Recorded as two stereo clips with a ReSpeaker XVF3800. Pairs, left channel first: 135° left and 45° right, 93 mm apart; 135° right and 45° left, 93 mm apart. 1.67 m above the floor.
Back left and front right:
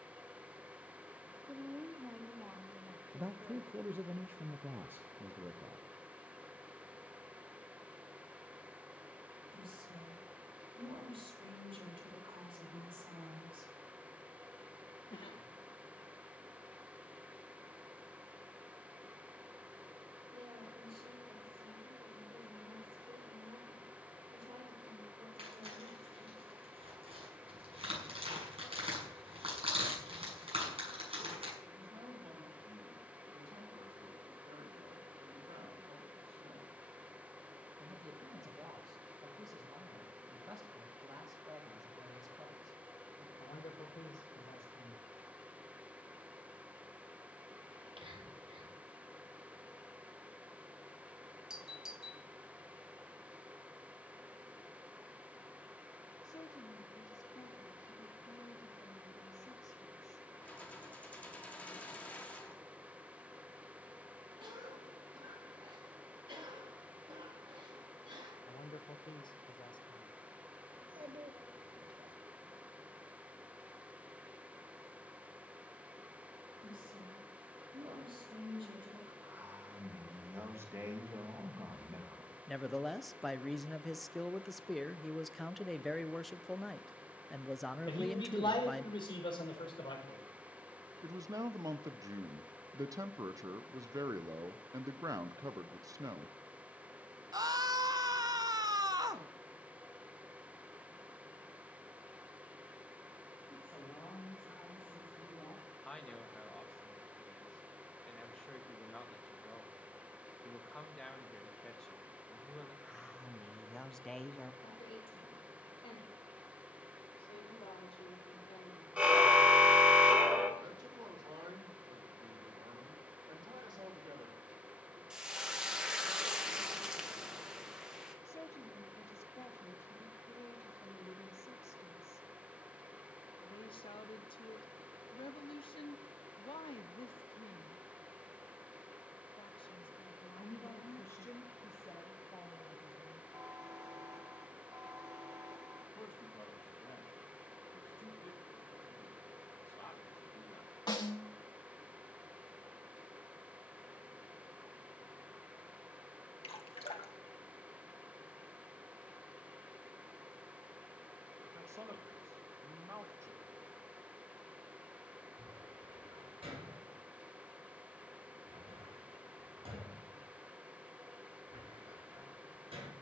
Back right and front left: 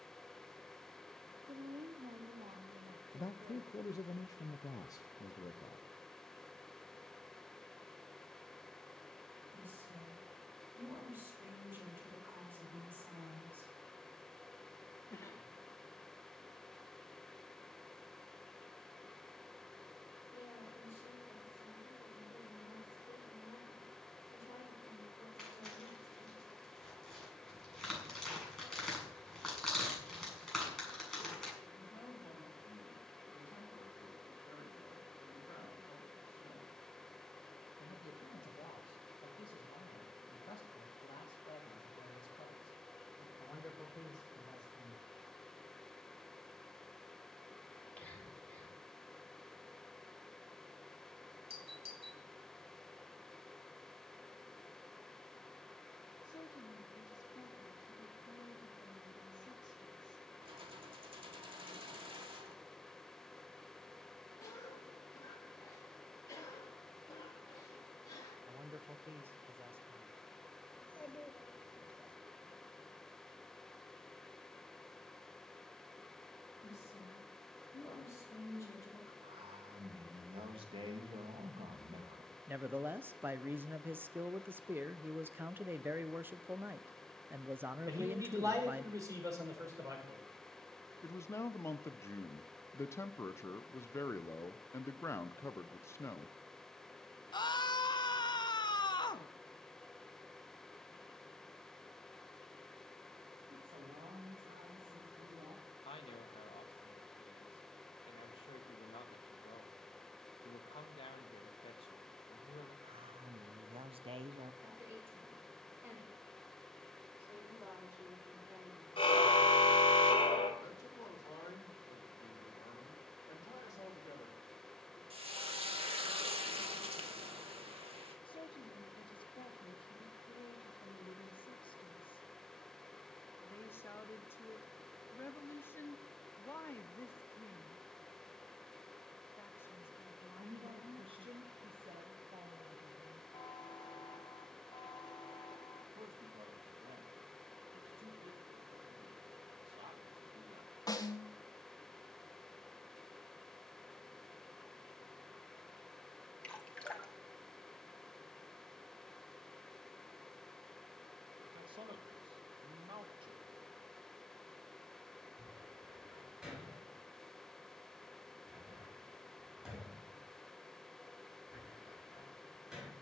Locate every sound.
1.5 s a woman speaking: 30° left, 1.0 m
3.1 s a man speaking: 105° right, 0.6 m
9.5 s a woman speaking: 25° right, 5.5 m
15.1 s a cough: 165° left, 2.0 m
20.3 s a woman speaking: 70° right, 6 m
25.4 s tearing paper: 50° right, 7.5 m
31.6 s a man speaking: 65° right, 8.5 m
37.8 s a man speaking: 95° right, 2.5 m
43.4 s a man speaking: 150° left, 2 m
47.7 s whispering: 60° right, 5.5 m
51.5 s a doorbell: 35° left, 3.5 m
56.2 s a woman speaking: 175° left, 2.5 m
60.4 s keys jangling: 60° left, 2 m
64.4 s a cough: 80° right, 3.5 m
68.5 s a man speaking: 110° left, 0.8 m
70.7 s a child speaking: 60° right, 1.1 m
76.6 s a woman speaking: 75° right, 7 m
79.2 s a man speaking: 20° left, 2.5 m
82.5 s a man speaking: 45° left, 0.5 m
87.8 s a man speaking: 100° left, 5 m
91.0 s a man speaking: 85° right, 0.7 m
97.3 s a scream: 95° right, 0.8 m
103.5 s a man speaking: 65° left, 2.5 m
105.8 s a man speaking: 145° right, 1.8 m
112.8 s a man speaking: 50° left, 0.9 m
114.6 s a woman speaking: 110° left, 6.5 m
117.2 s a woman speaking: 115° left, 7 m
119.0 s a car horn: 120° right, 3 m
120.6 s a man speaking: 85° right, 4 m
125.1 s frying: 35° left, 1.6 m
128.2 s a woman speaking: 165° right, 1.4 m
133.4 s a woman speaking: 155° left, 0.9 m
140.4 s a woman speaking: 70° left, 1.3 m
143.3 s a buzzer: 100° right, 1.8 m
145.9 s a man speaking: 65° left, 2.5 m
150.9 s a snare drum: 175° left, 1.8 m
156.4 s dripping: 145° left, 1.6 m
161.4 s a man speaking: 15° left, 1.5 m
165.4 s a cupboard door: 40° right, 7 m